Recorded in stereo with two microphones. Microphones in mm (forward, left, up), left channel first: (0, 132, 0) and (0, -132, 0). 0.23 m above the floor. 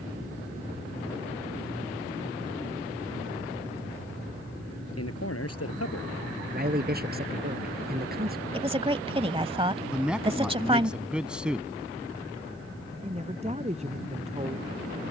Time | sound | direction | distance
5.0 | a man speaking | 65° left (ahead or behind) | ?
6.5 | a man speaking | 35° right (ahead or behind) | ?
8.5 | a woman speaking | 20° right (ahead or behind) | ?
9.9 | a man speaking | 5° right (ahead or behind) | ?
13.0 | a woman speaking | 25° right (ahead or behind) | ?